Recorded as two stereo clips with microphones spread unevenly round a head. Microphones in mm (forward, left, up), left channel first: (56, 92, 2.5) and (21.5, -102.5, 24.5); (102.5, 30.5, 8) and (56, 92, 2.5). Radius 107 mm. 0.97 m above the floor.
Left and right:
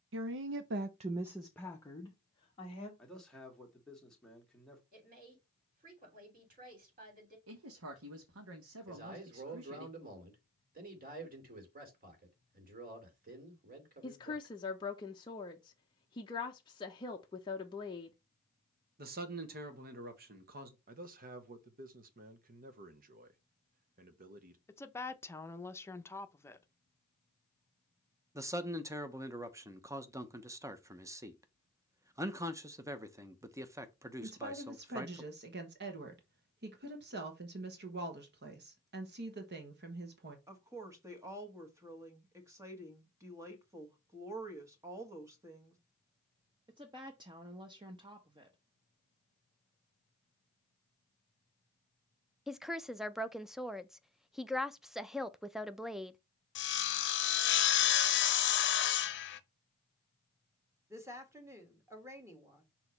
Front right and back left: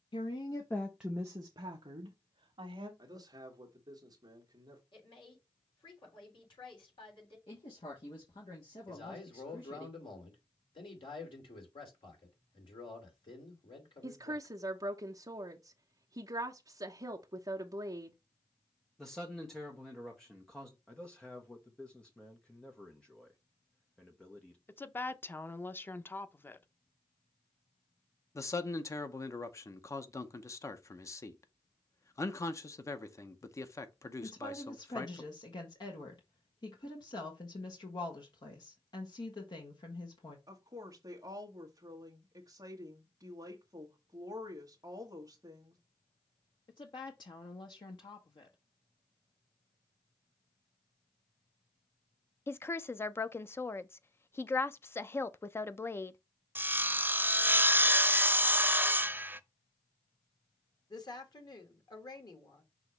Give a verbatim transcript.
Carrying it back to Missus Packard, I have... I thus have what the businessman can never... It may frequently be traced by the... Di- in his heart, he was pondering several... His eyes rolled round a moment. Then he dived into his breast pocket and drew out a thin, red-covered... His curses are broken swords. He grasps a hilt without a blade. The sudden and terrible interruption caused... I thus have what the businessman can never enjoy. An ability... To... It's a bad town unless you're on top of it. The sudden and terrible interruption caused Duncan to start from his seat, unconscious of everything but the effect produced by so frightful... prejudice against Edward. He could put himself into Mister Walder's place and see the thing from his point. Of course, they all were thrilling, exciting, delightful, glorious, all those things. It's a bad town unless you're on top of it. His curses are broken swords. He grasps a hilt without a blade. This afternoon, a rainy one,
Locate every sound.
0.1 s a woman speaking: 80° right, 0.8 m; by 2.9 s 140° left, 1.7 m
3.0 s a man speaking: 165° left, 1.4 m
4.9 s a woman speaking: 50° right, 3 m
7.5 s a man speaking: 95° right, 1.2 m
8.9 s a man speaking: 55° right, 2.5 m
14.0 s a woman speaking: 135° left, 0.6 m
19.0 s a man speaking: 140° right, 1.1 m
20.9 s a man speaking: 130° right, 0.8 m
24.7 s a woman speaking: 10° left, 0.7 m
28.4 s a man speaking: 25° right, 0.8 m
34.2 s a woman speaking: 75° right, 1.3 m
40.5 s a woman speaking: straight behind, 1.3 m
46.7 s a woman speaking: 30° right, 0.9 m
52.5 s a woman speaking: 5° right, 0.5 m
56.5 s sawing: 65° left, 0.7 m
60.9 s a woman speaking: 20° right, 1.7 m